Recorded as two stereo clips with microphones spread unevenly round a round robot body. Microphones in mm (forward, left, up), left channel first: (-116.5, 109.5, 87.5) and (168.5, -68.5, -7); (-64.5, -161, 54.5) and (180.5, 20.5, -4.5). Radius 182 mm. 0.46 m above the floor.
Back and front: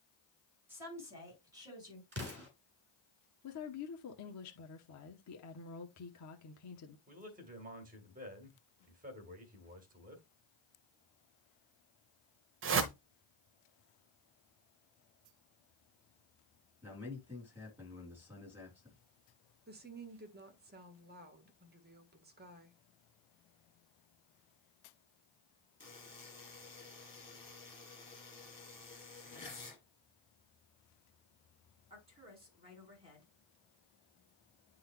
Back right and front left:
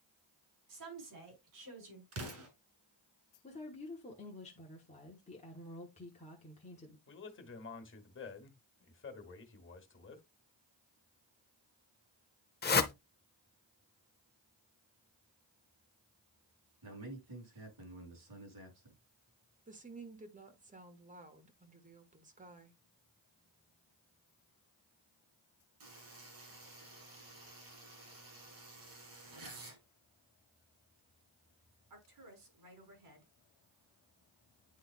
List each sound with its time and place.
0.7 s a woman speaking: 45° left, 4.5 m; by 2.0 s 40° left, 5.5 m
2.1 s an explosion: 15° left, 3 m
3.4 s a woman speaking: 150° left, 1.0 m
7.1 s a man speaking: 90° right, 1.6 m
12.6 s a whoosh: 80° right, 0.9 m
16.8 s a man speaking: 50° left, 5 m
19.7 s a woman speaking: 5° right, 1.5 m
25.8 s a buzzer: 70° left, 5 m
31.9 s a woman speaking: 40° left, 4.5 m